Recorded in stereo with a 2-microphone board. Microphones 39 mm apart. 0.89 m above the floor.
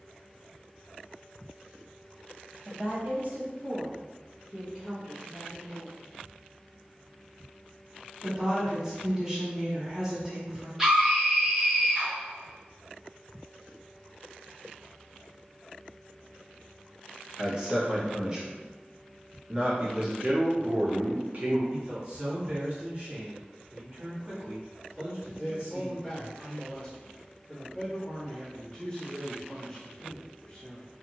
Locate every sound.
2.6 s a woman speaking: 60° right (ahead or behind), 1.6 m; by 6.0 s 10° left (ahead or behind), 1.0 m
8.2 s a woman speaking: 15° right (ahead or behind), 1.7 m
10.8 s a scream: 10° right (ahead or behind), 1.6 m
17.4 s a man speaking: 25° right (ahead or behind), 0.9 m
20.2 s a man speaking: 50° right (ahead or behind), 0.9 m
21.7 s a man speaking: 40° right (ahead or behind), 1.7 m
25.3 s a man speaking: 20° left (ahead or behind), 1.3 m